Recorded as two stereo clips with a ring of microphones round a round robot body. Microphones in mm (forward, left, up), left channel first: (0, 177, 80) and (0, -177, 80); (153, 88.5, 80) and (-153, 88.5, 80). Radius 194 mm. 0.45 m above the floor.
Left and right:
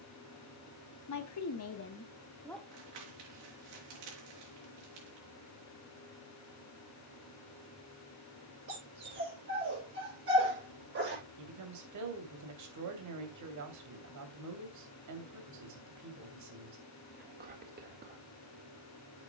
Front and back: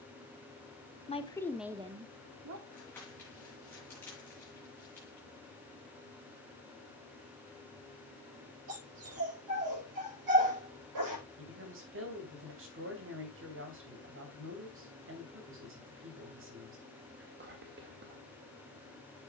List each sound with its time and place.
1.1 s a woman speaking: 65° left, 1.8 m; by 2.6 s straight behind, 1.7 m
2.7 s crumpling: 85° right, 5 m
8.7 s a dog barking: 150° right, 7.5 m
11.4 s a woman speaking: 130° right, 3 m
17.1 s whispering: 140° right, 1.5 m